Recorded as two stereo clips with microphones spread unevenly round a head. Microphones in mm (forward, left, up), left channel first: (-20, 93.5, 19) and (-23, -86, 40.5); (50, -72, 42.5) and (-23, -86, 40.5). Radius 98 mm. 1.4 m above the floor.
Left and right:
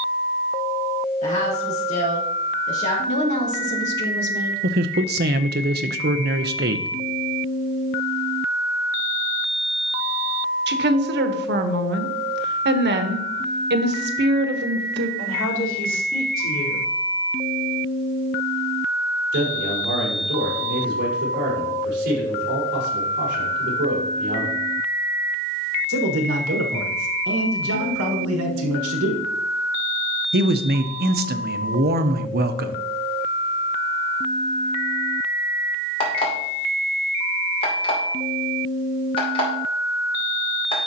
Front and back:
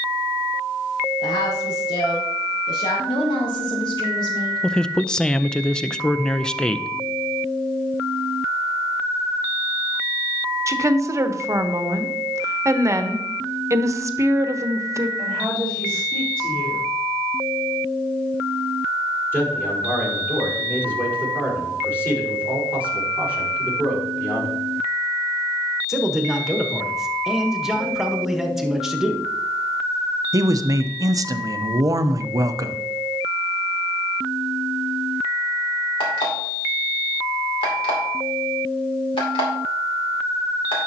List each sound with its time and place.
1.2 s a woman speaking: 35° left, 3.5 m
3.1 s a woman speaking: 60° left, 1.5 m
4.6 s a man speaking: 65° right, 0.5 m
10.7 s a woman speaking: 120° right, 1.0 m
15.2 s a woman speaking: 90° left, 3.5 m
19.3 s a man speaking: 50° right, 4.5 m
25.9 s a man speaking: 85° right, 1.6 m
30.3 s a man speaking: 125° right, 0.7 m
36.0 s an alarm clock: 25° left, 2 m